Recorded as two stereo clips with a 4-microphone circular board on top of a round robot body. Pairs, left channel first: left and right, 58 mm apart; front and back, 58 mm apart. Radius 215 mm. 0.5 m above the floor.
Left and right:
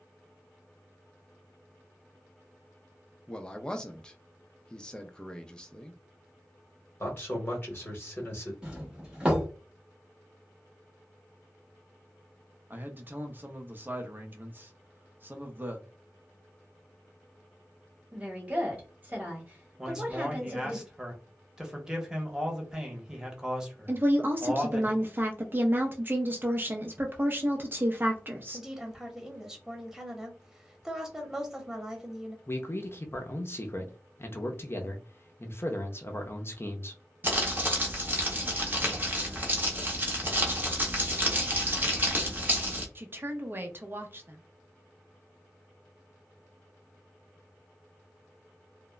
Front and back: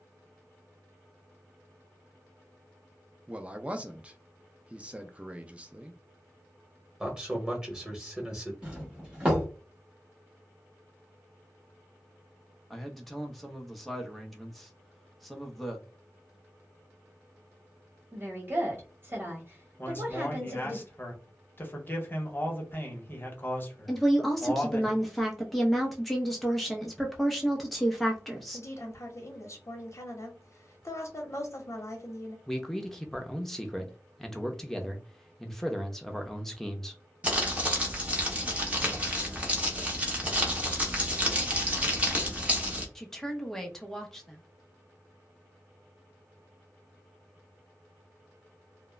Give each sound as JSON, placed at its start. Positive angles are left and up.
{"t": 3.3, "sound": "a man speaking", "azimuth_deg": 145, "distance_m": 0.7}
{"t": 7.0, "sound": "a man speaking", "azimuth_deg": 115, "distance_m": 1.2}
{"t": 8.6, "sound": "a doorbell", "azimuth_deg": -135, "distance_m": 1.4}
{"t": 12.7, "sound": "a man speaking", "azimuth_deg": -85, "distance_m": 0.9}
{"t": 18.1, "sound": "a woman speaking", "azimuth_deg": -150, "distance_m": 1.5}
{"t": 19.8, "sound": "a man speaking", "azimuth_deg": -15, "distance_m": 1.1}
{"t": 23.9, "sound": "a woman speaking", "azimuth_deg": -85, "distance_m": 0.7}
{"t": 28.5, "sound": "a woman speaking", "azimuth_deg": -10, "distance_m": 1.0}
{"t": 32.5, "sound": "a man speaking", "azimuth_deg": 80, "distance_m": 0.7}
{"t": 37.2, "sound": "crumpling", "azimuth_deg": -125, "distance_m": 1.1}
{"t": 43.0, "sound": "a woman speaking", "azimuth_deg": -80, "distance_m": 0.8}